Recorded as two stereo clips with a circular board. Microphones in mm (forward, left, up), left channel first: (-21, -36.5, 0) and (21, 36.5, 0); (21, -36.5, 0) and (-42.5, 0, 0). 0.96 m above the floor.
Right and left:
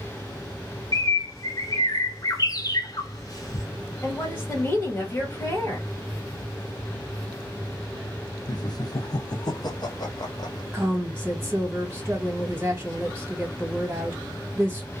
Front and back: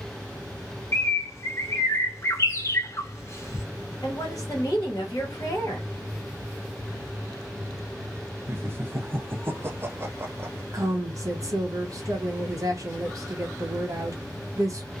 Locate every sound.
0.9 s a bird: 80° right, 0.6 m
4.0 s a woman speaking: 55° right, 1.6 m
8.5 s laughter: 155° right, 0.7 m
10.7 s a woman speaking: 125° left, 1.0 m